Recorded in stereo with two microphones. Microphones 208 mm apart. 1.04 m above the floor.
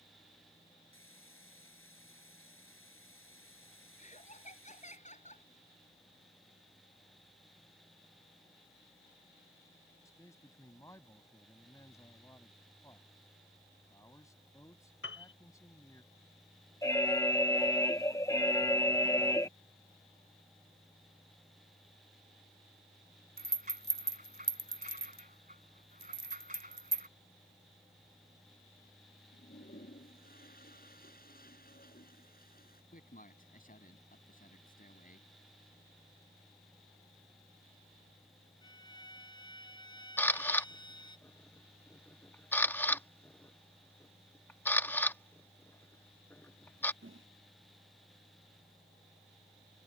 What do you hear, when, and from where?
0.9 s frying: 90° left
4.0 s laughter: 35° left (ahead or behind)
10.1 s a man speaking: 15° left (ahead or behind)
15.0 s a piano: 85° left
16.8 s an alarm: 15° left (ahead or behind)
23.4 s a rattle: 40° right (ahead or behind)
29.3 s a toilet flushing: 45° left (ahead or behind)
32.9 s a man speaking: 40° left (ahead or behind)
38.6 s a violin: 20° left (ahead or behind)
40.2 s a camera shutter: 10° left (ahead or behind)
47.0 s a whoosh: 70° right (ahead or behind)